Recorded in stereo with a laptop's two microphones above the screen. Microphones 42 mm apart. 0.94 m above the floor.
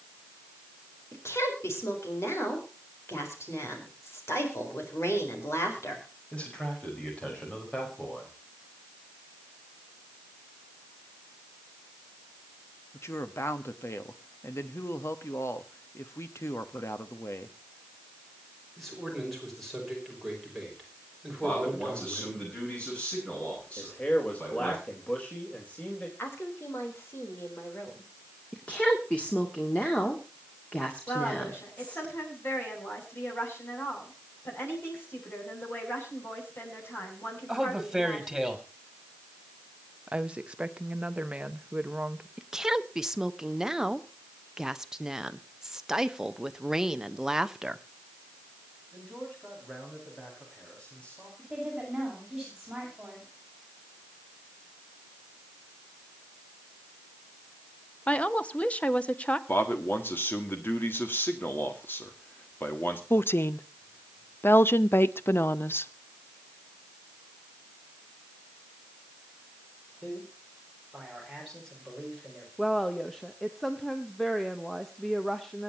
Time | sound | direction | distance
1.1 | a woman speaking | 80° left | 4.5 m
6.3 | a man speaking | 30° left (ahead or behind) | 4.5 m
12.9 | a woman speaking | 75° left (ahead or behind) | 1.2 m
18.8 | a man speaking | 5° left (ahead or behind) | 5 m
21.4 | a man speaking | 25° left (ahead or behind) | 8.5 m
23.8 | a man speaking | 30° left (ahead or behind) | 4 m
26.2 | a woman speaking | 60° left (ahead or behind) | 3.5 m
28.5 | a woman speaking | 25° left (ahead or behind) | 2.0 m
31.1 | a woman speaking | 55° left (ahead or behind) | 7.5 m
37.5 | a man speaking | 5° right (ahead or behind) | 2.5 m
40.1 | a woman speaking | 25° right (ahead or behind) | 0.7 m
42.4 | a woman speaking | 10° right (ahead or behind) | 0.6 m
48.9 | a man speaking | 30° left (ahead or behind) | 5.5 m
51.4 | a woman speaking | 10° right (ahead or behind) | 8 m
58.1 | a woman speaking | 30° left (ahead or behind) | 1.1 m
59.5 | a man speaking | 55° left (ahead or behind) | 1.7 m
63.1 | a woman speaking | 55° left (ahead or behind) | 0.7 m
70.0 | a man speaking | 10° left (ahead or behind) | 5 m
72.6 | a woman speaking | 5° left (ahead or behind) | 0.8 m